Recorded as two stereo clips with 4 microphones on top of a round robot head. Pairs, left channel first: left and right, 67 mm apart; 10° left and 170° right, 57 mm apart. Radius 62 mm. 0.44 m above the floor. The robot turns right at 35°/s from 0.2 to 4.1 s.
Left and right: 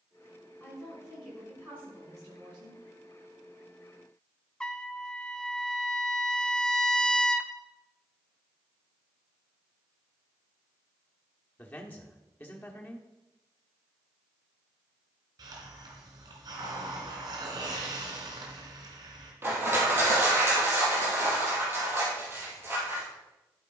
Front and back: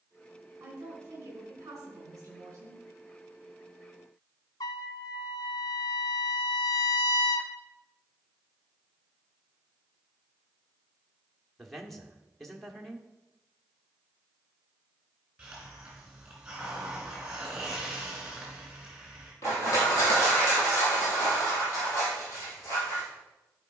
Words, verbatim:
I don't think it would be possible, Mister Morton. Lavenza, isn't that her name?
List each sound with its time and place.
0.6 s a woman speaking: 170° left, 4.5 m; by 2.8 s 115° right, 4.5 m
4.6 s a trumpet: 10° left, 0.5 m
11.6 s a man speaking: 100° left, 1.1 m
15.4 s a hiss: 90° right, 2.5 m
19.4 s crushing: 35° right, 3 m